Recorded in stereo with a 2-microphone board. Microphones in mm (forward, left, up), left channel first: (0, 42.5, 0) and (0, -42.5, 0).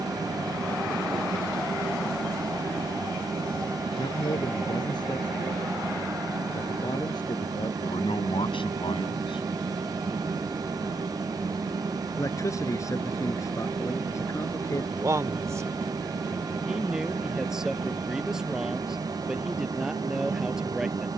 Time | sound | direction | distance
4.0 | a man speaking | 55° left (ahead or behind) | ?
7.8 | a man speaking | 80° left | ?
12.2 | a man speaking | 35° left (ahead or behind) | ?
14.9 | a man speaking | 35° right (ahead or behind) | ?
16.6 | a man speaking | 5° right (ahead or behind) | ?